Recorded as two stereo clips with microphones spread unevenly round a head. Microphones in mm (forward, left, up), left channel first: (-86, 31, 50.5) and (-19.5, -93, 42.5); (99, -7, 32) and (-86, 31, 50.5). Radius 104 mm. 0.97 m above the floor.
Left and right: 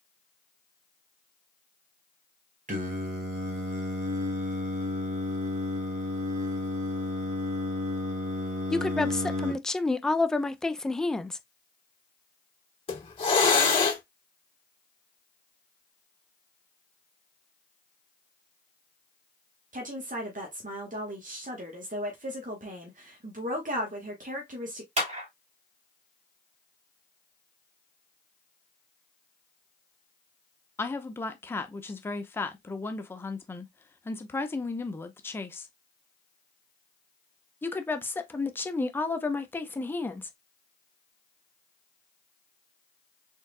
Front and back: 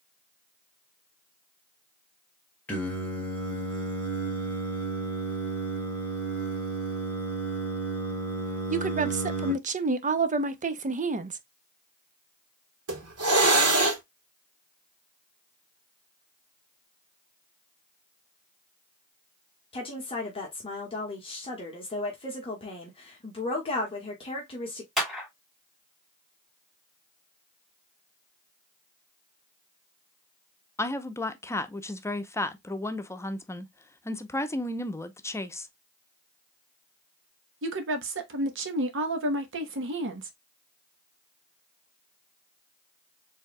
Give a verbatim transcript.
You could rub soot from the chimney all over my face and hands. Catching sight of that smile, Dolly shuddered as though at physical pain, broke out with her characteristic... I have a black cat which is very fat but a wonderful huntsman, and surprisingly nimble at the chase. You could rub soot from the chimney all over my face and hands.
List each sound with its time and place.
2.7 s singing: 95° right, 1.8 m
8.7 s a woman speaking: 155° right, 0.7 m
12.9 s a hiss: 170° left, 2.5 m
19.7 s a woman speaking: 70° right, 1.4 m
25.0 s a clap: 100° right, 3 m
30.8 s a woman speaking: 50° left, 0.7 m
37.6 s a woman speaking: 165° right, 1.2 m